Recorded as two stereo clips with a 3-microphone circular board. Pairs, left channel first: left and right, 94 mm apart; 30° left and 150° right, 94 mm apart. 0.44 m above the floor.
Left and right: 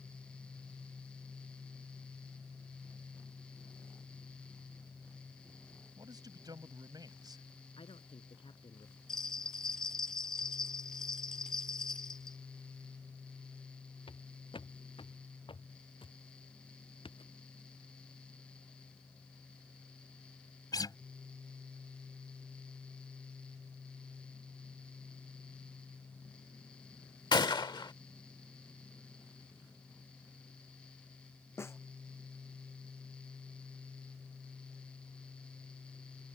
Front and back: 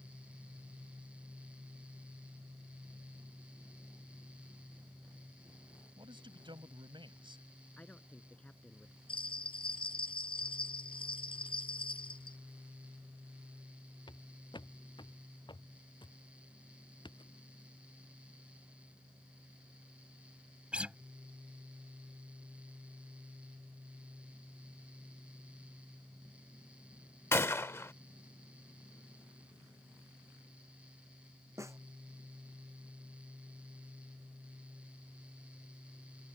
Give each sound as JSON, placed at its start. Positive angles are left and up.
{"t": 6.0, "sound": "a man speaking", "azimuth_deg": -130}
{"t": 7.8, "sound": "a woman speaking", "azimuth_deg": 105}
{"t": 9.1, "sound": "a bell", "azimuth_deg": 5}
{"t": 14.1, "sound": "footsteps", "azimuth_deg": 65}
{"t": 20.7, "sound": "a guitar", "azimuth_deg": 135}
{"t": 27.3, "sound": "a gunshot", "azimuth_deg": 85}
{"t": 31.6, "sound": "a snare drum", "azimuth_deg": 150}